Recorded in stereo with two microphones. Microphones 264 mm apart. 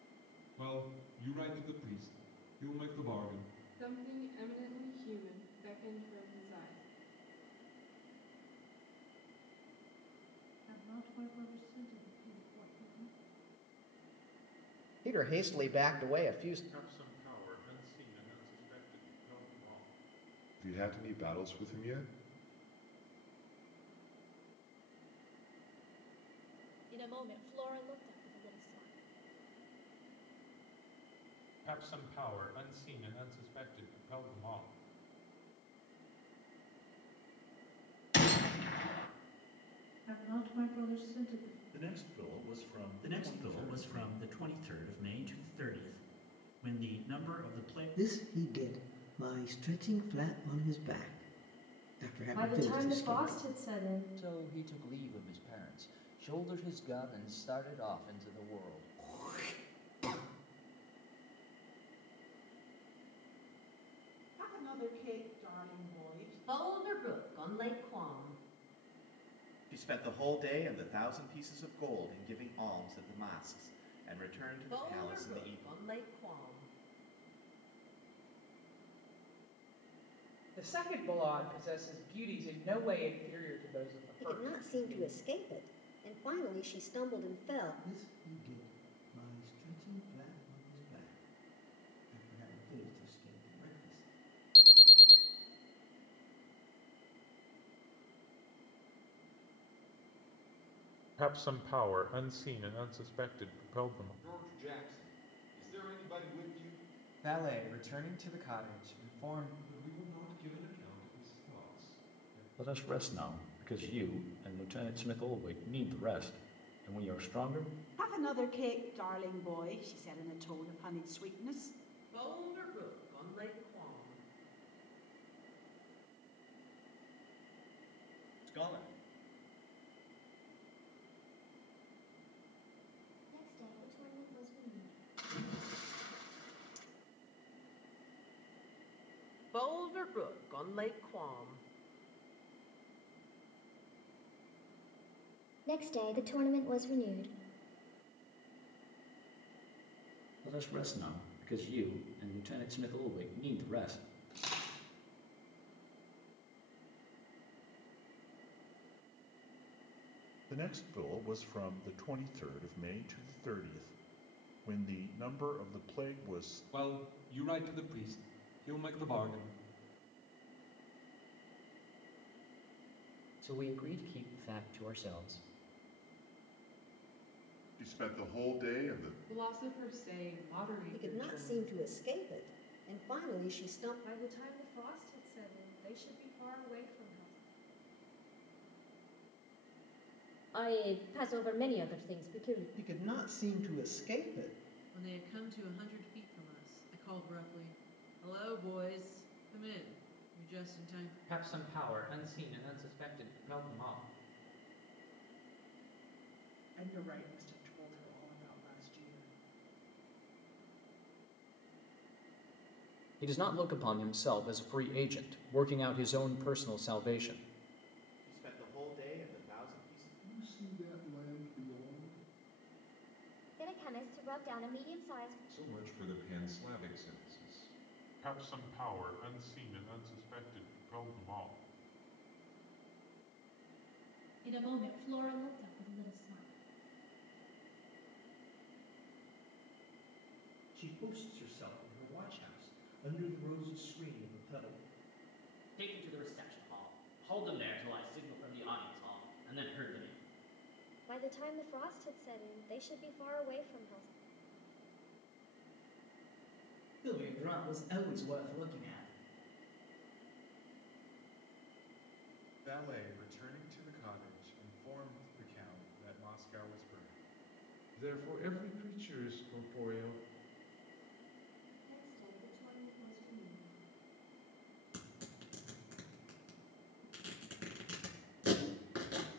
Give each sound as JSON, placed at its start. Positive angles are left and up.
{"t": 0.6, "sound": "a man speaking", "side_deg": -75, "distance_m": 6.5}
{"t": 3.8, "sound": "a woman speaking", "side_deg": -65, "distance_m": 5.0}
{"t": 10.7, "sound": "a woman speaking", "side_deg": -75, "distance_m": 7.0}
{"t": 15.1, "sound": "a man speaking", "side_deg": -25, "distance_m": 0.9}
{"t": 16.7, "sound": "a man speaking", "side_deg": -70, "distance_m": 4.5}
{"t": 20.6, "sound": "a man speaking", "side_deg": 40, "distance_m": 1.2}
{"t": 26.9, "sound": "a woman speaking", "side_deg": -25, "distance_m": 0.9}
{"t": 31.6, "sound": "a man speaking", "side_deg": 25, "distance_m": 2.5}
{"t": 38.1, "sound": "a gunshot", "side_deg": 40, "distance_m": 1.0}
{"t": 40.1, "sound": "a woman speaking", "side_deg": -65, "distance_m": 4.0}
{"t": 41.7, "sound": "a man speaking", "side_deg": -70, "distance_m": 5.5}
{"t": 43.0, "sound": "a man speaking", "side_deg": -70, "distance_m": 4.5}
{"t": 48.0, "sound": "a man speaking", "side_deg": -55, "distance_m": 1.9}
{"t": 52.4, "sound": "a woman speaking", "side_deg": -20, "distance_m": 2.5}
{"t": 54.2, "sound": "a man speaking", "side_deg": 15, "distance_m": 1.5}
{"t": 59.0, "sound": "throat clearing", "side_deg": 5, "distance_m": 2.5}
{"t": 64.4, "sound": "a woman speaking", "side_deg": -45, "distance_m": 3.5}
{"t": 66.5, "sound": "a woman speaking", "side_deg": -20, "distance_m": 3.5}
{"t": 69.7, "sound": "a man speaking", "side_deg": -45, "distance_m": 1.9}
{"t": 74.7, "sound": "a woman speaking", "side_deg": -35, "distance_m": 1.4}
{"t": 80.6, "sound": "a woman speaking", "side_deg": -20, "distance_m": 1.9}
{"t": 84.2, "sound": "a woman speaking", "side_deg": 25, "distance_m": 1.1}
{"t": 87.8, "sound": "a man speaking", "side_deg": -80, "distance_m": 6.5}
{"t": 94.5, "sound": "an alarm", "side_deg": -35, "distance_m": 1.1}
{"t": 101.2, "sound": "a man speaking", "side_deg": -15, "distance_m": 0.8}
{"t": 104.2, "sound": "a man speaking", "side_deg": -20, "distance_m": 7.5}
{"t": 107.2, "sound": "a man speaking", "side_deg": -15, "distance_m": 1.7}
{"t": 109.7, "sound": "a man speaking", "side_deg": -55, "distance_m": 7.5}
{"t": 112.6, "sound": "a man speaking", "side_deg": -5, "distance_m": 1.5}
{"t": 118.0, "sound": "a woman speaking", "side_deg": 5, "distance_m": 2.0}
{"t": 122.1, "sound": "a woman speaking", "side_deg": -55, "distance_m": 6.0}
{"t": 128.5, "sound": "a man speaking", "side_deg": 50, "distance_m": 1.7}
{"t": 133.3, "sound": "a woman speaking", "side_deg": -60, "distance_m": 6.0}
{"t": 135.2, "sound": "a splash", "side_deg": 60, "distance_m": 1.7}
{"t": 139.5, "sound": "a woman speaking", "side_deg": 5, "distance_m": 1.0}
{"t": 145.7, "sound": "a woman speaking", "side_deg": 30, "distance_m": 1.1}
{"t": 150.4, "sound": "a man speaking", "side_deg": -55, "distance_m": 2.0}
{"t": 154.3, "sound": "crushing", "side_deg": -20, "distance_m": 8.5}
{"t": 160.5, "sound": "a man speaking", "side_deg": -15, "distance_m": 1.0}
{"t": 166.7, "sound": "a man speaking", "side_deg": 20, "distance_m": 2.5}
{"t": 173.4, "sound": "a man speaking", "side_deg": -10, "distance_m": 1.5}
{"t": 177.8, "sound": "a man speaking", "side_deg": 45, "distance_m": 2.5}
{"t": 179.3, "sound": "a woman speaking", "side_deg": -35, "distance_m": 3.5}
{"t": 180.9, "sound": "a woman speaking", "side_deg": -25, "distance_m": 1.5}
{"t": 184.0, "sound": "a woman speaking", "side_deg": -40, "distance_m": 1.9}
{"t": 190.5, "sound": "a woman speaking", "side_deg": 15, "distance_m": 1.1}
{"t": 192.8, "sound": "a woman speaking", "side_deg": -30, "distance_m": 1.4}
{"t": 194.9, "sound": "a woman speaking", "side_deg": -70, "distance_m": 3.0}
{"t": 201.3, "sound": "a man speaking", "side_deg": -80, "distance_m": 6.0}
{"t": 206.8, "sound": "a woman speaking", "side_deg": -60, "distance_m": 3.5}
{"t": 213.2, "sound": "a man speaking", "side_deg": 15, "distance_m": 0.8}
{"t": 218.3, "sound": "a man speaking", "side_deg": -15, "distance_m": 5.5}
{"t": 220.2, "sound": "a man speaking", "side_deg": -5, "distance_m": 3.5}
{"t": 223.6, "sound": "a woman speaking", "side_deg": 10, "distance_m": 1.8}
{"t": 225.5, "sound": "a man speaking", "side_deg": -50, "distance_m": 7.0}
{"t": 228.2, "sound": "a man speaking", "side_deg": -5, "distance_m": 3.0}
{"t": 234.4, "sound": "a woman speaking", "side_deg": -70, "distance_m": 7.5}
{"t": 240.8, "sound": "a man speaking", "side_deg": -50, "distance_m": 4.0}
{"t": 245.8, "sound": "a man speaking", "side_deg": -80, "distance_m": 7.5}
{"t": 251.1, "sound": "a woman speaking", "side_deg": 25, "distance_m": 0.9}
{"t": 257.0, "sound": "a man speaking", "side_deg": -45, "distance_m": 6.5}
{"t": 262.6, "sound": "a man speaking", "side_deg": -45, "distance_m": 4.0}
{"t": 268.0, "sound": "a man speaking", "side_deg": -50, "distance_m": 6.0}
{"t": 271.9, "sound": "a woman speaking", "side_deg": -80, "distance_m": 6.5}
{"t": 274.9, "sound": "tearing paper", "side_deg": -70, "distance_m": 3.0}